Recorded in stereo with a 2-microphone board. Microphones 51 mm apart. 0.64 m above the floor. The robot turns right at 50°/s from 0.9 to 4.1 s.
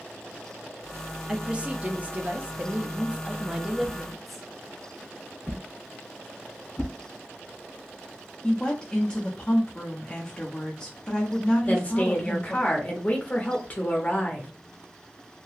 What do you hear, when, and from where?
1.3 s a woman speaking: 140° right, 0.5 m; by 4.5 s straight ahead, 0.5 m
3.8 s a whoosh: 40° left (ahead or behind), 0.6 m; by 6.9 s 25° left (ahead or behind), 0.6 m
8.4 s a woman speaking: 15° left (ahead or behind), 0.7 m
11.7 s a woman speaking: 30° left (ahead or behind), 0.8 m